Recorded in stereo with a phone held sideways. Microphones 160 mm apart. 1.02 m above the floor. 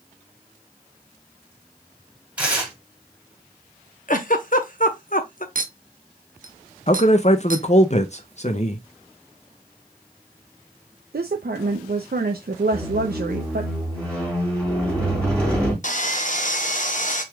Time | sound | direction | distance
2.4 | tearing paper | 10° right (ahead or behind) | 2.5 m
4.1 | a giggle | 55° left (ahead or behind) | 0.7 m
5.5 | a clink | 60° right (ahead or behind) | 0.5 m
6.9 | a man speaking | 45° left (ahead or behind) | 0.6 m
11.1 | a woman speaking | 75° right (ahead or behind) | 0.6 m
12.7 | a squeak | 5° left (ahead or behind) | 3 m
15.8 | sawing | 55° left (ahead or behind) | 0.8 m